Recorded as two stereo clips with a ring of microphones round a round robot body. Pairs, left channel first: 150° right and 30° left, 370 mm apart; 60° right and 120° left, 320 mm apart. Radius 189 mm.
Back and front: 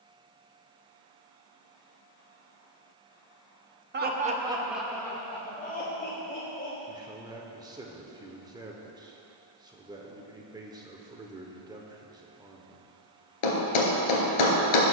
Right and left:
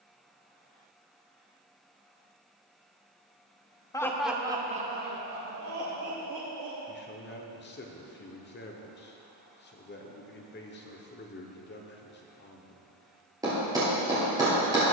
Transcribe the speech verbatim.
We shall now consider a few examples, so that we may base our further deductions upon them.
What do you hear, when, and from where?
3.9 s laughter: 10° left, 0.9 m; by 6.8 s 150° left, 1.7 m
6.9 s a man speaking: 40° right, 1.1 m
13.4 s a thud: 160° right, 1.7 m